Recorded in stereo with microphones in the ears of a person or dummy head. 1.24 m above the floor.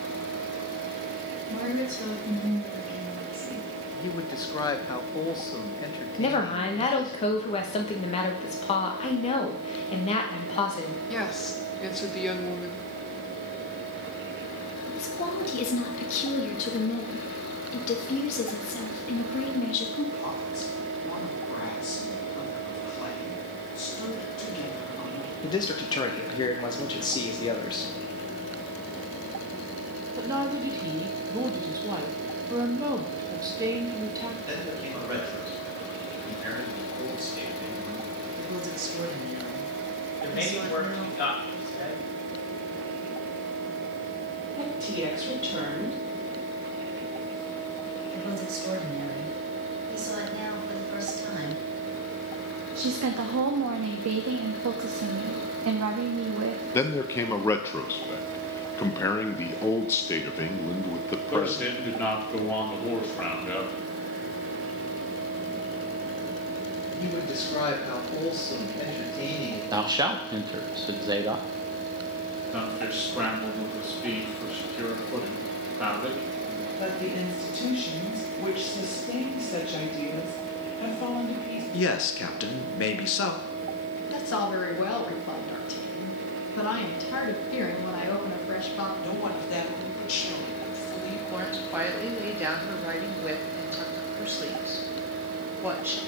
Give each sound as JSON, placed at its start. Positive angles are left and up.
{"t": 1.5, "sound": "a woman speaking", "side_deg": -40, "distance_m": 1.4}
{"t": 3.9, "sound": "a man speaking", "side_deg": 25, "distance_m": 0.5}
{"t": 6.2, "sound": "a woman speaking", "side_deg": 35, "distance_m": 0.8}
{"t": 11.1, "sound": "a woman speaking", "side_deg": 0, "distance_m": 0.9}
{"t": 14.9, "sound": "a woman speaking", "side_deg": 40, "distance_m": 1.2}
{"t": 20.0, "sound": "a woman speaking", "side_deg": 60, "distance_m": 2.0}
{"t": 25.4, "sound": "a man speaking", "side_deg": 20, "distance_m": 0.6}
{"t": 30.2, "sound": "a woman speaking", "side_deg": -20, "distance_m": 1.1}
{"t": 34.5, "sound": "a man speaking", "side_deg": -10, "distance_m": 2.5}
{"t": 38.4, "sound": "a woman speaking", "side_deg": -70, "distance_m": 1.3}
{"t": 40.2, "sound": "a man speaking", "side_deg": 60, "distance_m": 2.5}
{"t": 44.6, "sound": "a woman speaking", "side_deg": -15, "distance_m": 2.5}
{"t": 48.1, "sound": "a woman speaking", "side_deg": -75, "distance_m": 2.0}
{"t": 52.8, "sound": "a woman speaking", "side_deg": -80, "distance_m": 0.6}
{"t": 56.7, "sound": "a man speaking", "side_deg": 15, "distance_m": 0.6}
{"t": 61.3, "sound": "a man speaking", "side_deg": 10, "distance_m": 1.4}
{"t": 66.9, "sound": "a man speaking", "side_deg": 55, "distance_m": 1.3}
{"t": 69.7, "sound": "a man speaking", "side_deg": -15, "distance_m": 0.6}
{"t": 72.5, "sound": "a man speaking", "side_deg": -5, "distance_m": 1.6}
{"t": 76.8, "sound": "a woman speaking", "side_deg": 35, "distance_m": 1.8}
{"t": 81.7, "sound": "a man speaking", "side_deg": 60, "distance_m": 0.8}
{"t": 84.1, "sound": "a woman speaking", "side_deg": 70, "distance_m": 1.2}
{"t": 89.0, "sound": "a woman speaking", "side_deg": 85, "distance_m": 1.4}
{"t": 91.3, "sound": "a woman speaking", "side_deg": -5, "distance_m": 0.8}